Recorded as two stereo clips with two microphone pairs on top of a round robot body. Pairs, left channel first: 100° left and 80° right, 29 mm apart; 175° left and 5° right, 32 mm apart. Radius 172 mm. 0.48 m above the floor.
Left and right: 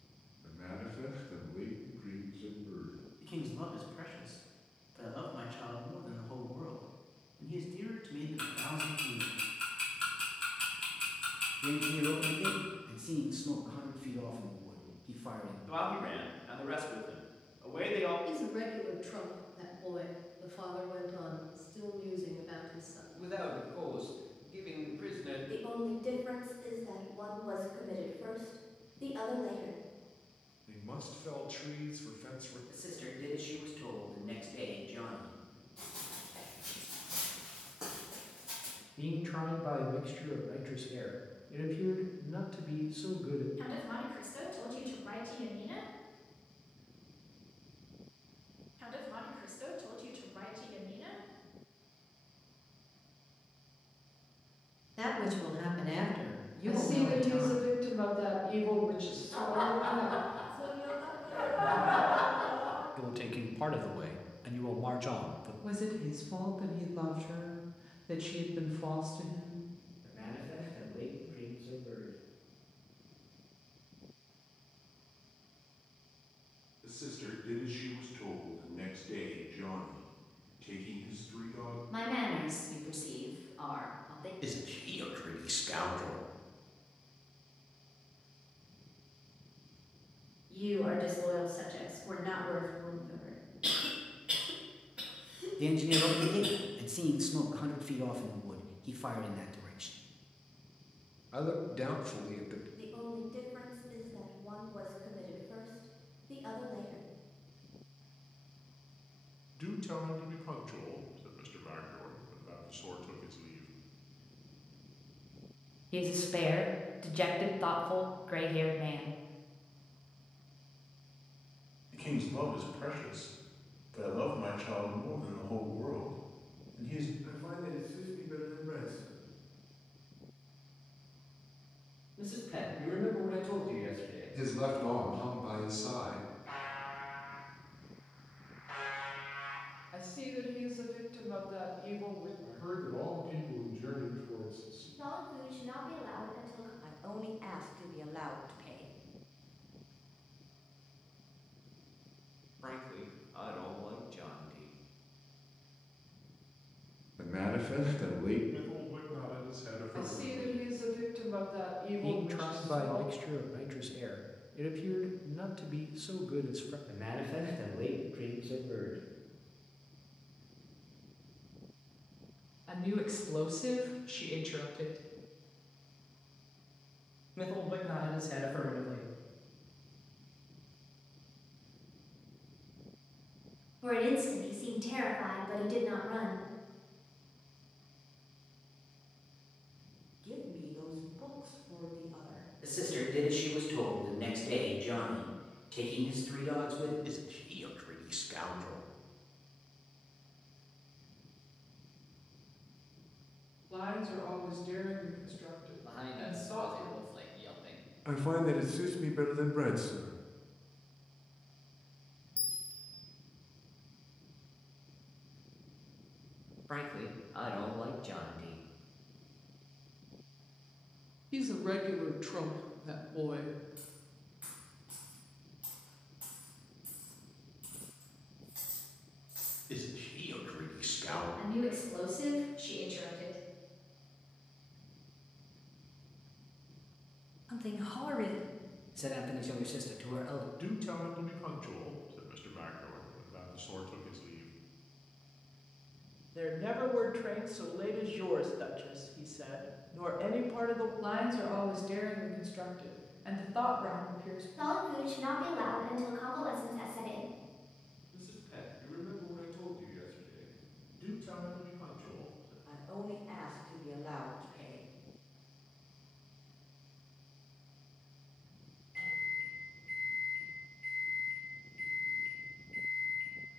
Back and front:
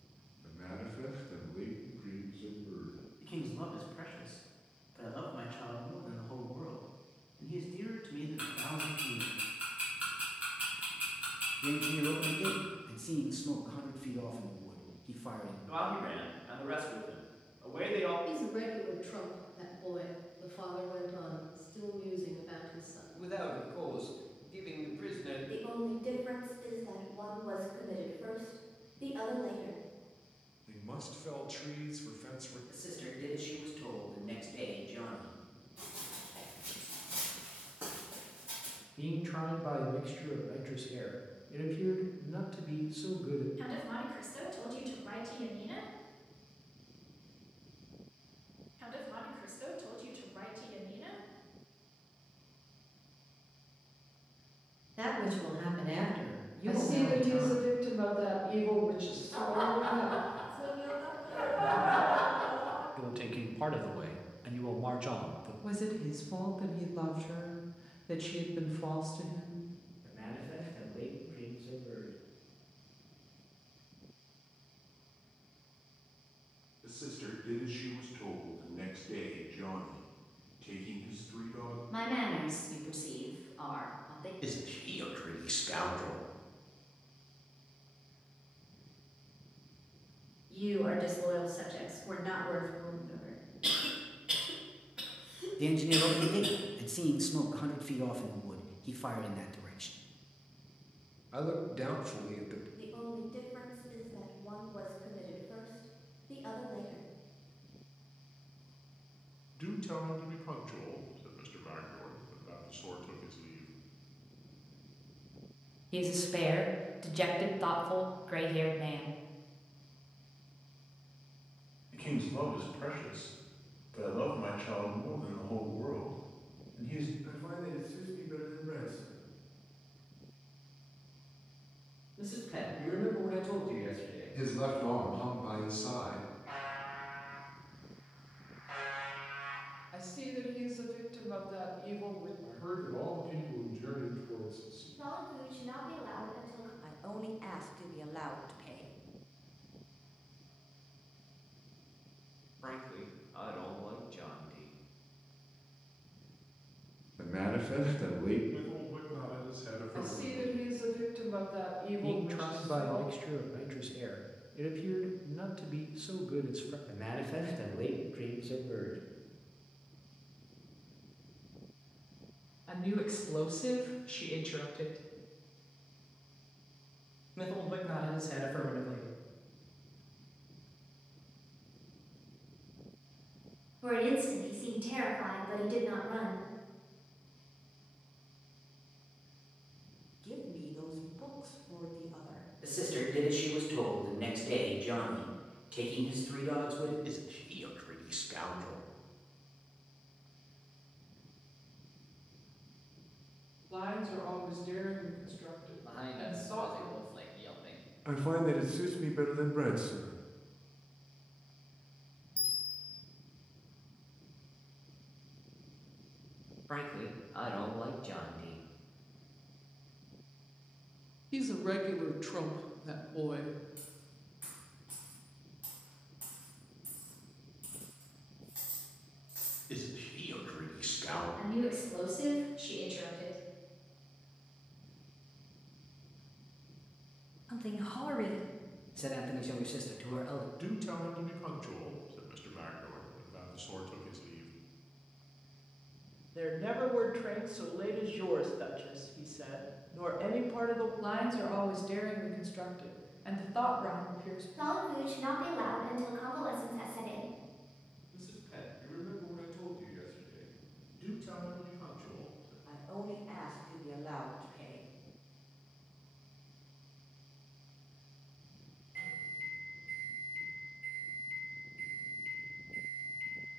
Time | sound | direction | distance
0.4 | a man speaking | 125° left | 1.2 m
3.2 | a man speaking | 170° left | 1.3 m
8.4 | ticking | 35° left | 1.3 m
11.6 | a man speaking | 115° right | 0.7 m
15.7 | a man speaking | 30° left | 1.2 m
18.2 | a woman speaking | 160° left | 1.4 m
23.1 | a man speaking | 120° right | 1.1 m
25.5 | a woman speaking | 20° left | 1.9 m
30.7 | a man speaking | 100° left | 0.8 m
32.7 | a man speaking | 95° left | 1.3 m
35.8 | running footsteps | 40° left | 1.3 m
39.0 | a man speaking | 70° left | 1.0 m
43.6 | a woman speaking | 95° left | 1.6 m
48.8 | a woman speaking | 35° right | 1.3 m
55.0 | a woman speaking | 15° left | 1.1 m
56.7 | a woman speaking | 45° left | 1.9 m
59.3 | laughter | 60° left | 1.2 m
63.0 | a man speaking | 15° left | 0.7 m
65.6 | a woman speaking | 115° right | 0.7 m
70.0 | a man speaking | 65° left | 1.8 m
76.8 | a man speaking | 50° left | 1.9 m
81.9 | a woman speaking | straight behind | 1.3 m
84.4 | a man speaking | 165° right | 0.9 m
90.5 | a woman speaking | 65° left | 1.7 m
93.6 | a cough | 55° right | 1.2 m
95.6 | a man speaking | 125° right | 0.7 m
101.3 | a man speaking | 55° left | 0.7 m
102.8 | a woman speaking | 155° right | 0.9 m
109.5 | a man speaking | 155° left | 0.8 m
115.9 | a woman speaking | 90° left | 0.8 m
121.9 | a man speaking | straight behind | 1.5 m
127.2 | a man speaking | 55° left | 2.0 m
132.2 | a man speaking | 80° left | 1.5 m
134.3 | a man speaking | 175° left | 1.7 m
136.4 | a buzzer | 55° left | 1.8 m
139.9 | a woman speaking | 100° left | 1.0 m
142.4 | a man speaking | 100° left | 1.8 m
145.0 | a woman speaking | 5° right | 1.5 m
146.8 | a woman speaking | 100° right | 0.7 m
152.6 | a man speaking | 160° left | 0.8 m
157.2 | a man speaking | 40° right | 0.9 m
158.5 | a man speaking | 35° right | 1.8 m
159.9 | a woman speaking | 40° right | 1.3 m
162.0 | a man speaking | 25° right | 0.7 m
166.9 | a man speaking | 115° right | 0.9 m
172.7 | a woman speaking | 155° left | 0.8 m
177.4 | a man speaking | 115° left | 1.0 m
183.8 | a woman speaking | 5° right | 1.7 m
190.2 | a woman speaking | 110° right | 1.1 m
192.6 | a man speaking | 45° left | 1.6 m
197.0 | a man speaking | 45° right | 0.7 m
203.7 | a woman speaking | 45° left | 1.6 m
205.8 | a man speaking | 165° left | 0.9 m
208.1 | a man speaking | 25° right | 0.7 m
212.4 | a bell | 130° left | 0.5 m
216.7 | a man speaking | 170° left | 0.7 m
221.3 | a woman speaking | 110° right | 0.7 m
223.8 | a dropped coin | 35° right | 1.6 m
229.7 | a man speaking | 130° left | 1.0 m
231.4 | a woman speaking | 55° left | 1.7 m
237.5 | a man speaking | 165° left | 0.7 m
240.6 | a man speaking | 90° left | 0.8 m
246.3 | a woman speaking | 35° right | 0.8 m
251.0 | a woman speaking | 125° right | 0.9 m
254.6 | a woman speaking | 15° right | 1.7 m
258.1 | a man speaking | 105° left | 1.4 m
261.0 | a man speaking | 90° left | 1.7 m
262.6 | a woman speaking | 40° left | 1.4 m
268.9 | a microwave | 20° right | 1.0 m